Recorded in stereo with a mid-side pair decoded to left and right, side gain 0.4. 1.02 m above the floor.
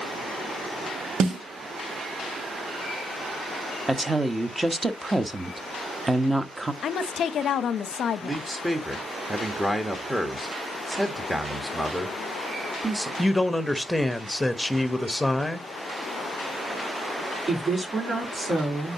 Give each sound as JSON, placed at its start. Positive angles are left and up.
{"t": 1.2, "sound": "a snare drum", "azimuth_deg": -65, "distance_m": 1.3}
{"t": 3.9, "sound": "a woman speaking", "azimuth_deg": -15, "distance_m": 1.2}
{"t": 6.8, "sound": "a woman speaking", "azimuth_deg": 65, "distance_m": 0.8}
{"t": 8.2, "sound": "a man speaking", "azimuth_deg": -10, "distance_m": 1.5}
{"t": 13.2, "sound": "a man speaking", "azimuth_deg": 10, "distance_m": 1.2}
{"t": 17.5, "sound": "a woman speaking", "azimuth_deg": -45, "distance_m": 4.0}